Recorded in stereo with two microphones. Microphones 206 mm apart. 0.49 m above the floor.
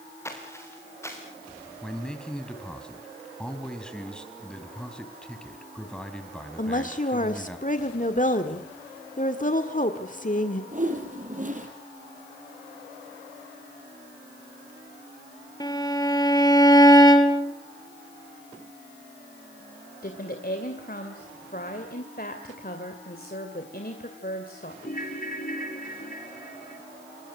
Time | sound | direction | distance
0.2 | footsteps | 15° left (ahead or behind) | 4.5 m
1.8 | a man speaking | 5° left (ahead or behind) | 3 m
6.6 | a woman speaking | 40° left (ahead or behind) | 1.5 m
10.7 | a whoosh | 40° right (ahead or behind) | 4 m
15.6 | a violin | 20° left (ahead or behind) | 2 m
20.0 | a woman speaking | 45° left (ahead or behind) | 2.5 m
24.8 | a ringtone | 40° left (ahead or behind) | 2.5 m